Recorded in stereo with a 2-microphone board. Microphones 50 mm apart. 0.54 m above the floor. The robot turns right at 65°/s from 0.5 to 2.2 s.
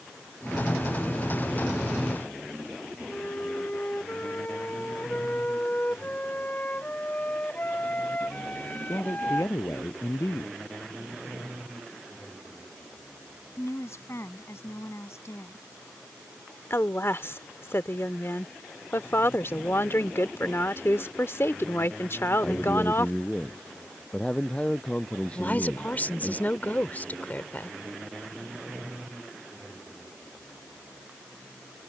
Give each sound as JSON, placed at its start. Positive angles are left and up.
{"t": 3.1, "sound": "a flute", "side_deg": 30}
{"t": 8.9, "sound": "a man speaking", "side_deg": 75}
{"t": 13.6, "sound": "a woman speaking", "side_deg": 65}
{"t": 16.7, "sound": "a woman speaking", "side_deg": 55}
{"t": 22.4, "sound": "a man speaking", "side_deg": 20}
{"t": 25.4, "sound": "a woman speaking", "side_deg": 35}